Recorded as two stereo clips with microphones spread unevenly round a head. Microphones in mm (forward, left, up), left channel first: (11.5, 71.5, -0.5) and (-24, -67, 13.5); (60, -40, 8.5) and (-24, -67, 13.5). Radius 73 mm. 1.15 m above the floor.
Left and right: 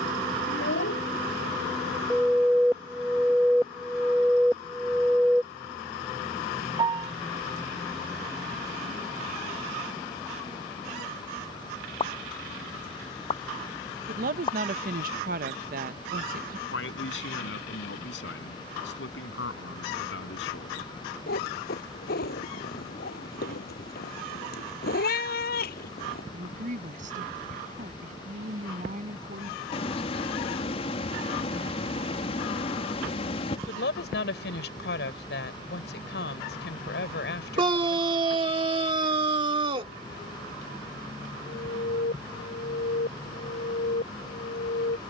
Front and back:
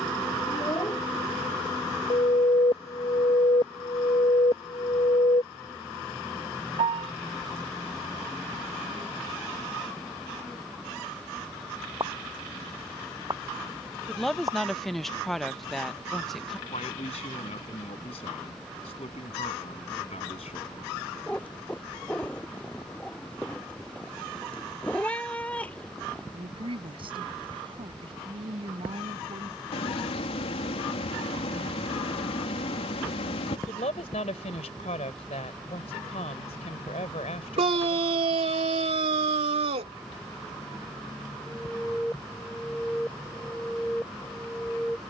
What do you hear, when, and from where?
0.5 s a child speaking: 80° left
2.1 s an alarm: 20° right
6.8 s a piano: 160° right
12.0 s a pop: 135° left
14.1 s a woman speaking: 70° right
16.7 s a man speaking: 70° left
21.3 s a cat meowing: 100° left
26.3 s a woman speaking: 140° right
29.7 s a hiss: 25° left
33.7 s a woman speaking: 60° left
37.6 s a scream: 160° right
41.5 s an alarm: 100° left